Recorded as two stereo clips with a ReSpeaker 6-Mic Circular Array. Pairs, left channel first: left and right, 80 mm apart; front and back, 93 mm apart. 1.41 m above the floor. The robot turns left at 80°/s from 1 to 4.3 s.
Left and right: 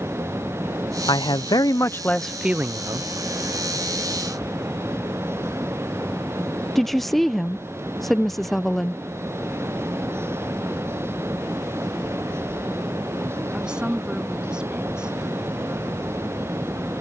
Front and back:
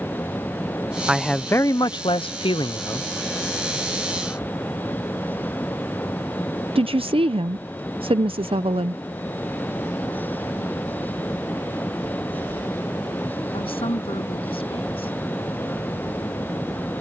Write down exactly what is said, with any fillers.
I have very much less feeling low. Did you see him? Said Missus Evelyn. Some verbal disputes.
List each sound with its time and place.
1.1 s a man speaking: 100° left; by 3.1 s 60° right
6.8 s a woman speaking: 175° left
13.5 s a woman speaking: 10° right